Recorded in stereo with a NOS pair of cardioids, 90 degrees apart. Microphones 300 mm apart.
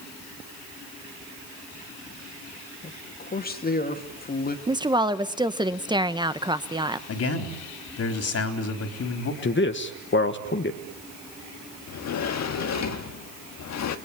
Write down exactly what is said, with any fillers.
Of course they are flipped. Mister Waller was still sitting staring out across the aisle. Again, there's a sound as of a human voice. To this, Quarles pointed.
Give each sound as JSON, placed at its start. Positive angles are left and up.
{"t": 2.8, "sound": "a man speaking", "azimuth_deg": 30, "distance_m": 2.5}
{"t": 4.7, "sound": "a woman speaking", "azimuth_deg": -15, "distance_m": 1.5}
{"t": 7.1, "sound": "a man speaking", "azimuth_deg": 55, "distance_m": 4.0}
{"t": 9.4, "sound": "a man speaking", "azimuth_deg": 40, "distance_m": 1.5}
{"t": 11.9, "sound": "a sliding door", "azimuth_deg": 65, "distance_m": 1.7}